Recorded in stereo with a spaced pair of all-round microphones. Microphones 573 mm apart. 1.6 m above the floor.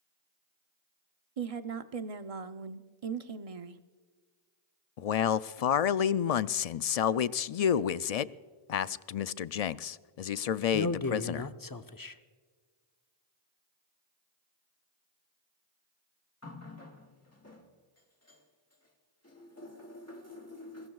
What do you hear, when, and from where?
1.4 s a woman speaking: 65° right (ahead or behind), 0.9 m
5.0 s a man speaking: 75° left (ahead or behind), 0.6 m
10.7 s a man speaking: 35° left (ahead or behind), 0.7 m
16.4 s a running tap: 25° left (ahead or behind), 1.5 m